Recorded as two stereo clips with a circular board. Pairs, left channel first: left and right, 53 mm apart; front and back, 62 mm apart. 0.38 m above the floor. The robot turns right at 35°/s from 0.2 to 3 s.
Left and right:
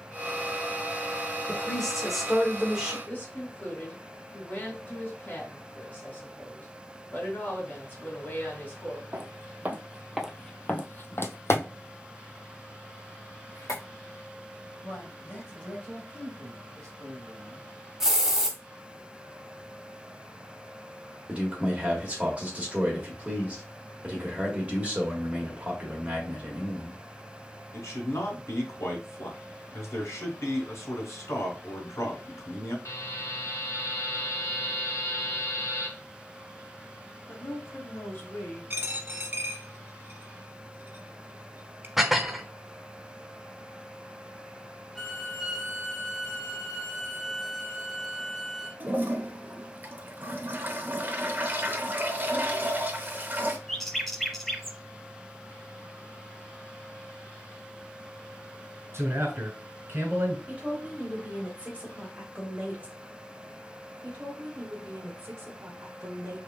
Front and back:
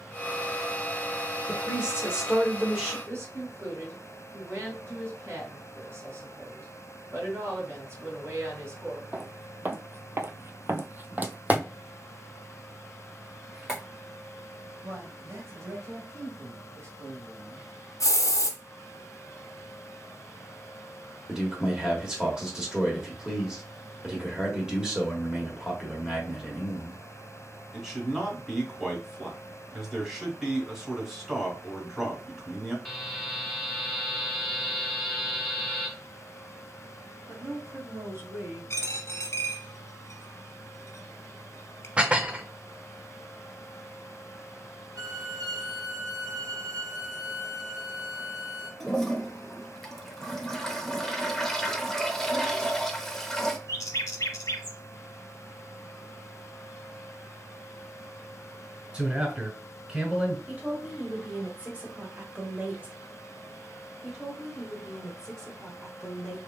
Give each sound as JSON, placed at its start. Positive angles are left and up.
{"t": 1.5, "sound": "a woman speaking", "azimuth_deg": 165, "distance_m": 1.0}
{"t": 3.0, "sound": "a woman speaking", "azimuth_deg": 145, "distance_m": 2.0}
{"t": 9.1, "sound": "footsteps", "azimuth_deg": -120, "distance_m": 0.8}
{"t": 14.8, "sound": "a man speaking", "azimuth_deg": 160, "distance_m": 2.5}
{"t": 18.0, "sound": "a hiss", "azimuth_deg": -10, "distance_m": 1.1}
{"t": 21.3, "sound": "a man speaking", "azimuth_deg": -120, "distance_m": 1.5}
{"t": 27.7, "sound": "a man speaking", "azimuth_deg": 95, "distance_m": 2.0}
{"t": 32.9, "sound": "a buzzer", "azimuth_deg": 90, "distance_m": 2.0}
{"t": 37.3, "sound": "a woman speaking", "azimuth_deg": 135, "distance_m": 1.9}
{"t": 38.7, "sound": "a dropped coin", "azimuth_deg": -40, "distance_m": 0.9}
{"t": 42.0, "sound": "dishes clattering", "azimuth_deg": -170, "distance_m": 0.7}
{"t": 45.0, "sound": "a violin", "azimuth_deg": 175, "distance_m": 1.6}
{"t": 48.8, "sound": "a toilet flushing", "azimuth_deg": -80, "distance_m": 0.7}
{"t": 53.7, "sound": "a bird", "azimuth_deg": 5, "distance_m": 0.7}
{"t": 58.9, "sound": "a man speaking", "azimuth_deg": -115, "distance_m": 1.9}
{"t": 60.5, "sound": "a woman speaking", "azimuth_deg": -135, "distance_m": 1.6}
{"t": 64.0, "sound": "a woman speaking", "azimuth_deg": -95, "distance_m": 1.2}